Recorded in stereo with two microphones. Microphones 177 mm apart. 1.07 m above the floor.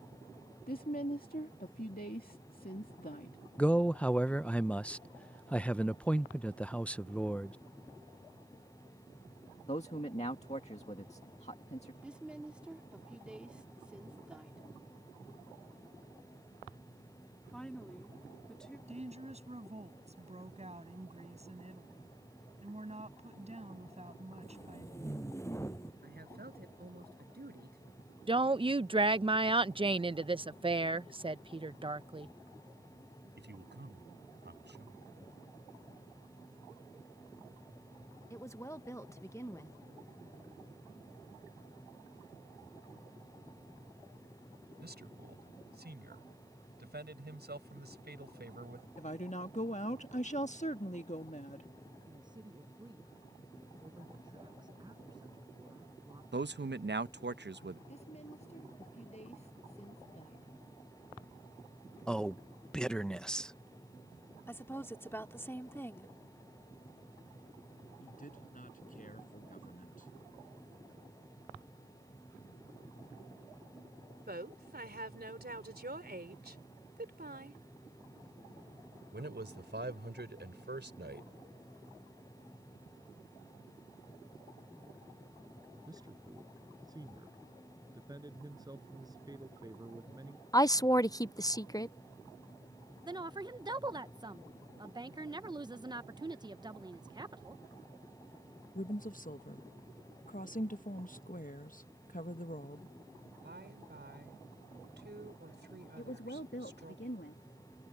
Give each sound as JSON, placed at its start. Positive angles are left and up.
{"t": 0.7, "sound": "a woman speaking", "side_deg": 55}
{"t": 3.6, "sound": "a man speaking", "side_deg": 5}
{"t": 9.7, "sound": "a man speaking", "side_deg": 40}
{"t": 12.0, "sound": "a woman speaking", "side_deg": -5}
{"t": 17.5, "sound": "a woman speaking", "side_deg": 5}
{"t": 18.9, "sound": "a woman speaking", "side_deg": -40}
{"t": 24.4, "sound": "tape being pulled", "side_deg": 15}
{"t": 26.0, "sound": "a man speaking", "side_deg": -60}
{"t": 28.3, "sound": "a woman speaking", "side_deg": -30}
{"t": 33.4, "sound": "a man speaking", "side_deg": -75}
{"t": 38.3, "sound": "a woman speaking", "side_deg": 15}
{"t": 44.8, "sound": "a man speaking", "side_deg": -65}
{"t": 49.0, "sound": "a woman speaking", "side_deg": 40}
{"t": 52.1, "sound": "a woman speaking", "side_deg": -25}
{"t": 56.3, "sound": "a man speaking", "side_deg": -75}
{"t": 57.9, "sound": "a woman speaking", "side_deg": 35}
{"t": 62.1, "sound": "a man speaking", "side_deg": 5}
{"t": 64.5, "sound": "a woman speaking", "side_deg": 15}
{"t": 68.0, "sound": "a man speaking", "side_deg": 50}
{"t": 74.3, "sound": "a woman speaking", "side_deg": -60}
{"t": 79.1, "sound": "a man speaking", "side_deg": -75}
{"t": 85.9, "sound": "a man speaking", "side_deg": -20}
{"t": 90.5, "sound": "a woman speaking", "side_deg": 20}
{"t": 93.1, "sound": "a woman speaking", "side_deg": -25}
{"t": 98.8, "sound": "a woman speaking", "side_deg": 50}
{"t": 103.4, "sound": "a woman speaking", "side_deg": -75}
{"t": 106.0, "sound": "a woman speaking", "side_deg": 70}